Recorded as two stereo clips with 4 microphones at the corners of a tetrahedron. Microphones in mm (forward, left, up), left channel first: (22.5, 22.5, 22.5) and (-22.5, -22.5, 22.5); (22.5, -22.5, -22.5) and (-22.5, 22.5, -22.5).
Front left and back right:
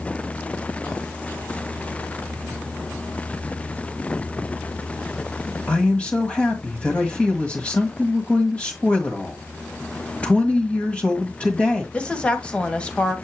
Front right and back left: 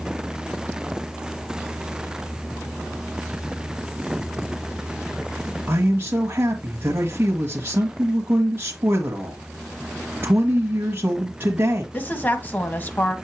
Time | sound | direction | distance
5.7 | a man speaking | 105° left | 1.7 m
11.9 | a woman speaking | 15° right | 1.4 m